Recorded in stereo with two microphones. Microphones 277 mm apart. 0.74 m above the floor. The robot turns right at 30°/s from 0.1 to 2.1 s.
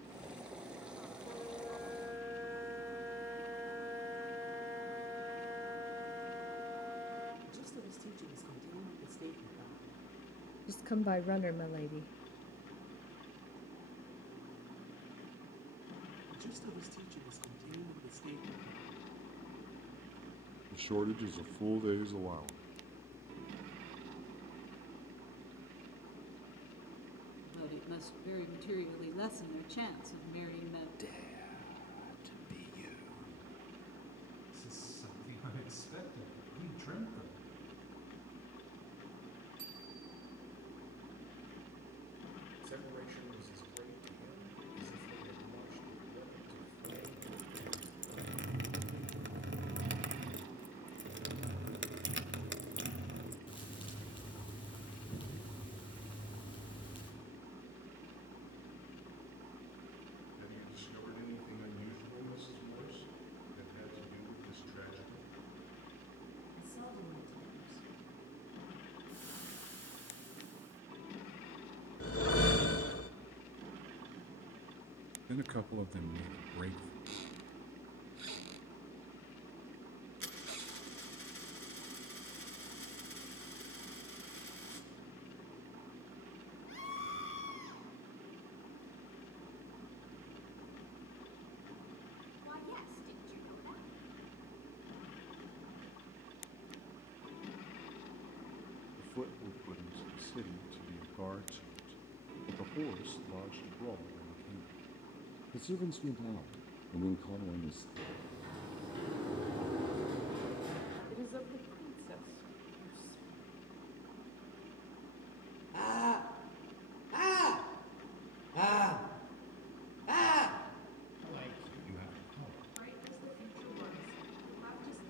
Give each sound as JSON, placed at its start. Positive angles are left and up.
{"t": 1.2, "sound": "a flute", "side_deg": 15, "distance_m": 3.0}
{"t": 7.4, "sound": "a woman speaking", "side_deg": -10, "distance_m": 2.0}
{"t": 10.7, "sound": "a woman speaking", "side_deg": 35, "distance_m": 0.6}
{"t": 16.3, "sound": "a woman speaking", "side_deg": -60, "distance_m": 2.0}
{"t": 20.7, "sound": "a man speaking", "side_deg": -20, "distance_m": 0.7}
{"t": 27.5, "sound": "a woman speaking", "side_deg": 65, "distance_m": 1.7}
{"t": 31.0, "sound": "whispering", "side_deg": 30, "distance_m": 0.6}
{"t": 34.5, "sound": "a man speaking", "side_deg": 10, "distance_m": 6.5}
{"t": 39.6, "sound": "a bicycle bell", "side_deg": 85, "distance_m": 7.5}
{"t": 42.6, "sound": "a man speaking", "side_deg": -35, "distance_m": 4.0}
{"t": 46.8, "sound": "dripping", "side_deg": -45, "distance_m": 1.2}
{"t": 53.5, "sound": "a thud", "side_deg": 20, "distance_m": 8.5}
{"t": 60.4, "sound": "a man speaking", "side_deg": 75, "distance_m": 5.5}
{"t": 66.5, "sound": "a woman speaking", "side_deg": 40, "distance_m": 6.0}
{"t": 69.1, "sound": "frying", "side_deg": 65, "distance_m": 4.0}
{"t": 72.0, "sound": "a whoosh", "side_deg": 55, "distance_m": 1.0}
{"t": 75.3, "sound": "a man speaking", "side_deg": -45, "distance_m": 0.8}
{"t": 77.1, "sound": "a squeak", "side_deg": -80, "distance_m": 0.6}
{"t": 80.2, "sound": "a dropped coin", "side_deg": 50, "distance_m": 4.0}
{"t": 86.7, "sound": "a scream", "side_deg": 55, "distance_m": 4.5}
{"t": 92.4, "sound": "a woman speaking", "side_deg": 75, "distance_m": 2.5}
{"t": 99.0, "sound": "a man speaking", "side_deg": 5, "distance_m": 1.3}
{"t": 105.5, "sound": "a man speaking", "side_deg": 20, "distance_m": 0.7}
{"t": 108.0, "sound": "a sliding door", "side_deg": -15, "distance_m": 8.0}
{"t": 111.1, "sound": "a woman speaking", "side_deg": 5, "distance_m": 3.0}
{"t": 115.7, "sound": "a scream", "side_deg": 30, "distance_m": 3.0}
{"t": 121.2, "sound": "a man speaking", "side_deg": -35, "distance_m": 5.0}
{"t": 122.8, "sound": "a woman speaking", "side_deg": 60, "distance_m": 6.0}